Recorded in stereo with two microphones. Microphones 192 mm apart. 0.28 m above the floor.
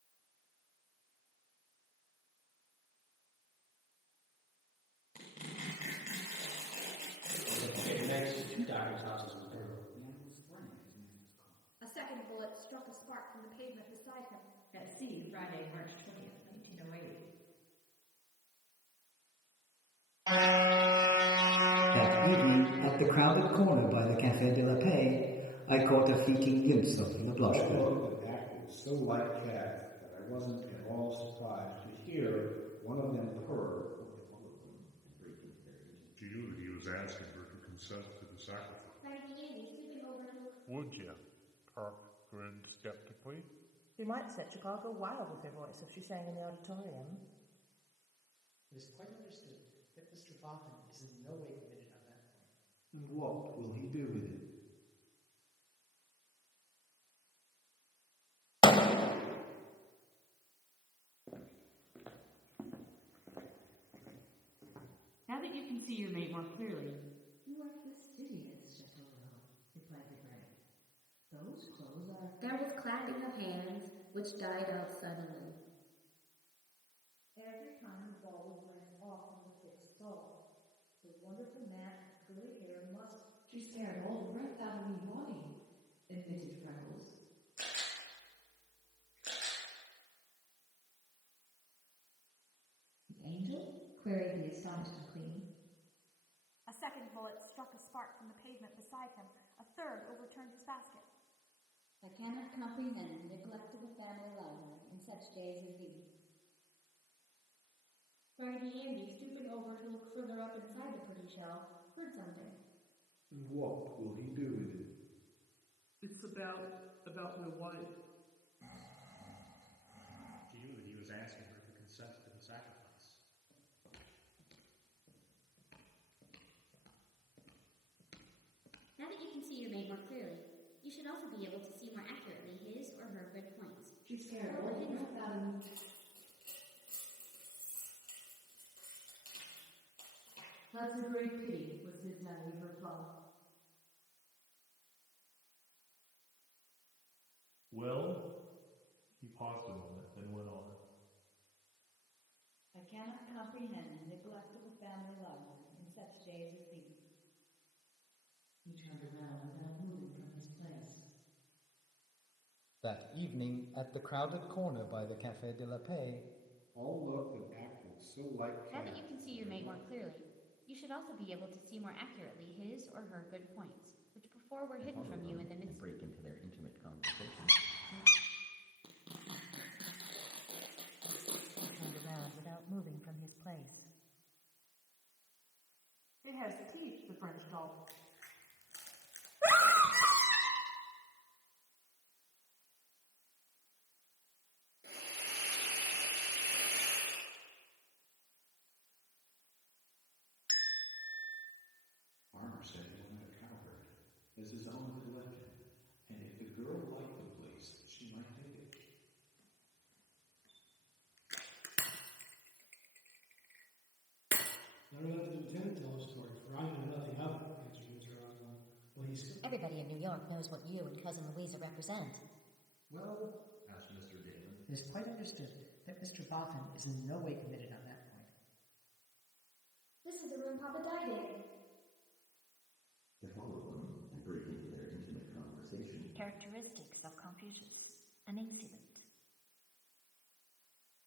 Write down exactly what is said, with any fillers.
Okay, next two divers' houses in Peru. A second bullet struck a spark from the pavement beside him. At sea, Friday, March twentieth, nineteen oh eight. That evening, at the crowded corner by the Café de la Paix, I caught a fleeting glimpse of the Bloschka. That was so like cat that I wasn't at all surprised to hear one of them purr. To you that he was asking her to consent to the sacrifice. Would you? Park grinned skeptically. She might set Chicago wild with her voice if she sang in the auditorium. It is quite understood that Mister Boffin is in no way committed on that point. And what will he do with it? Now that you can see your mate more clearly, you are fastidious, Chateaureau, replied the Grey. Those clothes are... There was clapping of hands, which died out suddenly. Every time the ball was wearing off from the thick stall, the wonderful man with curly hair must... She scared all the breath out of me body, admitted Freckles. The angel? Queried the astonished McLean. A second bullet struck a spark from the pavement beside him. A third overturned his basket. I cannot comprehend the neglect of the family library in such days as these. Friday Andy, stooping over to look further up inside the pretty shell, heard something. And what will he do with it? It's about, about my wife. To you that he was asking her to consent to the sacrifice. Now that you can see your mate more clearly, you should also be able to see more accurately his or her good points. She's scared all the breath out of me. That's a great pity, was his naive reply. Well, he paused a moment, then went on. I cannot comprehend the neglect of the family library in such days as these. He turned around without moving from his place. That evening, at the crowded corner by the Café de la Paix, all looked and acted so like Now that you can see your mate more clearly, you should also be able to see more accurately his or her good points, which before were hidden from you in the midst break into their intimate conversation. He turned around without moving from his place. It has teeth, the French dog. Said he wanted a cowherd as his own collection, and if the girl liked the place, she might take it. Never let the lieutenant tell a story, for I know nothing of it, answered Mister Oswald. Well, he's... Everybody in New York knows what you and Cousin Louisa represent. Well, asked Mister Galen, it is quite understood that Mister Boffin is in no way committed on that point. This is the room Papa died in. They follow them and break into their intimate conversation. Characteristics of Confucius. An incident.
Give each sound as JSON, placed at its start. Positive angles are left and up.
{"t": 5.2, "sound": "tearing paper", "side_deg": 45, "distance_m": 9.5}
{"t": 7.5, "sound": "a man speaking", "side_deg": -70, "distance_m": 8.0}
{"t": 9.9, "sound": "a man speaking", "side_deg": 25, "distance_m": 5.0}
{"t": 11.8, "sound": "a woman speaking", "side_deg": 50, "distance_m": 3.0}
{"t": 14.7, "sound": "a woman speaking", "side_deg": 70, "distance_m": 5.5}
{"t": 20.3, "sound": "a car horn", "side_deg": -25, "distance_m": 3.0}
{"t": 21.9, "sound": "a man speaking", "side_deg": 45, "distance_m": 3.0}
{"t": 27.4, "sound": "a man speaking", "side_deg": 70, "distance_m": 6.5}
{"t": 34.1, "sound": "a man speaking", "side_deg": -70, "distance_m": 5.0}
{"t": 36.2, "sound": "a man speaking", "side_deg": 70, "distance_m": 3.5}
{"t": 39.0, "sound": "a woman speaking", "side_deg": 65, "distance_m": 8.5}
{"t": 40.7, "sound": "a man speaking", "side_deg": -10, "distance_m": 0.9}
{"t": 44.0, "sound": "a woman speaking", "side_deg": -15, "distance_m": 1.1}
{"t": 48.7, "sound": "a man speaking", "side_deg": 5, "distance_m": 7.0}
{"t": 52.9, "sound": "a man speaking", "side_deg": 45, "distance_m": 3.0}
{"t": 58.6, "sound": "a door slam", "side_deg": 25, "distance_m": 1.0}
{"t": 61.3, "sound": "footsteps", "side_deg": 0, "distance_m": 2.5}
{"t": 65.3, "sound": "a woman speaking", "side_deg": -10, "distance_m": 2.5}
{"t": 67.5, "sound": "a woman speaking", "side_deg": -55, "distance_m": 3.5}
{"t": 72.4, "sound": "a woman speaking", "side_deg": -55, "distance_m": 3.0}
{"t": 77.4, "sound": "a woman speaking", "side_deg": 30, "distance_m": 5.0}
{"t": 83.5, "sound": "a woman speaking", "side_deg": -55, "distance_m": 8.0}
{"t": 87.6, "sound": "a camera shutter", "side_deg": -80, "distance_m": 7.5}
{"t": 93.1, "sound": "a woman speaking", "side_deg": -60, "distance_m": 2.0}
{"t": 96.7, "sound": "a woman speaking", "side_deg": 10, "distance_m": 1.7}
{"t": 102.0, "sound": "a woman speaking", "side_deg": -25, "distance_m": 5.0}
{"t": 108.4, "sound": "a woman speaking", "side_deg": -30, "distance_m": 4.5}
{"t": 113.3, "sound": "a man speaking", "side_deg": -75, "distance_m": 4.5}
{"t": 116.0, "sound": "a woman speaking", "side_deg": 10, "distance_m": 3.0}
{"t": 118.6, "sound": "snoring", "side_deg": -15, "distance_m": 4.5}
{"t": 120.5, "sound": "a man speaking", "side_deg": -60, "distance_m": 4.0}
{"t": 123.5, "sound": "footsteps", "side_deg": 60, "distance_m": 5.5}
{"t": 129.0, "sound": "a woman speaking", "side_deg": 65, "distance_m": 4.0}
{"t": 134.1, "sound": "a woman speaking", "side_deg": -65, "distance_m": 5.5}
{"t": 135.6, "sound": "keys jangling", "side_deg": 50, "distance_m": 7.0}
{"t": 140.7, "sound": "a woman speaking", "side_deg": -25, "distance_m": 3.5}
{"t": 147.7, "sound": "a man speaking", "side_deg": -40, "distance_m": 1.7}
{"t": 152.7, "sound": "a woman speaking", "side_deg": 35, "distance_m": 4.5}
{"t": 158.7, "sound": "a woman speaking", "side_deg": 80, "distance_m": 10.0}
{"t": 162.8, "sound": "a man speaking", "side_deg": 25, "distance_m": 1.1}
{"t": 166.8, "sound": "a man speaking", "side_deg": -55, "distance_m": 2.5}
{"t": 168.7, "sound": "a woman speaking", "side_deg": -5, "distance_m": 1.4}
{"t": 174.8, "sound": "a man speaking", "side_deg": 5, "distance_m": 1.5}
{"t": 177.0, "sound": "a bird", "side_deg": 15, "distance_m": 0.8}
{"t": 178.8, "sound": "tearing paper", "side_deg": -30, "distance_m": 2.5}
{"t": 181.6, "sound": "a woman speaking", "side_deg": 10, "distance_m": 1.1}
{"t": 186.2, "sound": "a woman speaking", "side_deg": -20, "distance_m": 3.0}
{"t": 187.9, "sound": "a crack", "side_deg": 70, "distance_m": 3.0}
{"t": 189.4, "sound": "a scream", "side_deg": -10, "distance_m": 1.2}
{"t": 194.8, "sound": "a hiss", "side_deg": -65, "distance_m": 3.5}
{"t": 200.5, "sound": "a bell", "side_deg": 30, "distance_m": 1.4}
{"t": 202.3, "sound": "a man speaking", "side_deg": 60, "distance_m": 9.0}
{"t": 208.7, "sound": "a camera shutter", "side_deg": 70, "distance_m": 1.9}
{"t": 211.8, "sound": "breaking glass", "side_deg": -80, "distance_m": 1.1}
{"t": 214.9, "sound": "a man speaking", "side_deg": 75, "distance_m": 8.0}
{"t": 219.4, "sound": "a woman speaking", "side_deg": -25, "distance_m": 1.2}
{"t": 222.9, "sound": "a man speaking", "side_deg": -55, "distance_m": 2.5}
{"t": 224.7, "sound": "a man speaking", "side_deg": 50, "distance_m": 1.5}
{"t": 230.1, "sound": "a woman speaking", "side_deg": -25, "distance_m": 5.0}
{"t": 233.2, "sound": "a man speaking", "side_deg": 30, "distance_m": 4.5}
{"t": 236.2, "sound": "a woman speaking", "side_deg": -10, "distance_m": 1.2}